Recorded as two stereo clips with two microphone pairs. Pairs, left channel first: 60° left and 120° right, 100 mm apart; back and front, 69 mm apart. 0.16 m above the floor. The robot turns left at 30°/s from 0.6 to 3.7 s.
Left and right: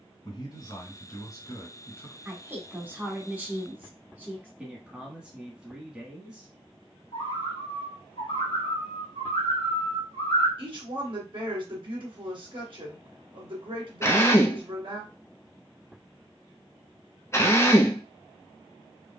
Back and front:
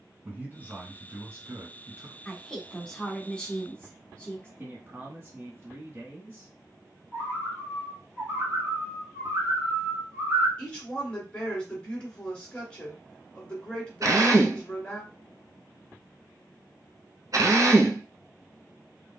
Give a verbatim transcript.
When he designed to do us good, he took... I hate those horrid machines. She ex- Can you promise me three days? Each one that bears the beautiful escutcheon of the great is renowned.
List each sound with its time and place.
0.2 s a man speaking: 50° left, 1.8 m; by 2.1 s straight ahead, 1.8 m
2.2 s a woman speaking: 110° right, 1.3 m; by 4.5 s 155° right, 1.3 m
4.6 s a man speaking: 40° right, 1.2 m
7.1 s a bird: 40° left, 2.0 m
10.6 s a woman speaking: 110° right, 2.5 m
14.0 s a drill: 5° left, 0.9 m